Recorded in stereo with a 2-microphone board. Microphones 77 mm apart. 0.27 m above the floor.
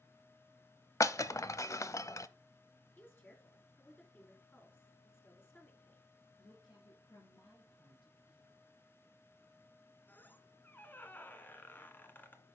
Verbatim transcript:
He was cheerful, but with a fevered pulse and still the stomach ache. Look at it from my point of view.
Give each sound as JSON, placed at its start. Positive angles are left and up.
{"t": 1.0, "sound": "breaking glass", "side_deg": 45, "distance_m": 0.7}
{"t": 3.0, "sound": "a woman speaking", "side_deg": 30, "distance_m": 3.5}
{"t": 6.4, "sound": "a woman speaking", "side_deg": 75, "distance_m": 6.0}
{"t": 10.1, "sound": "a squeak", "side_deg": 25, "distance_m": 1.2}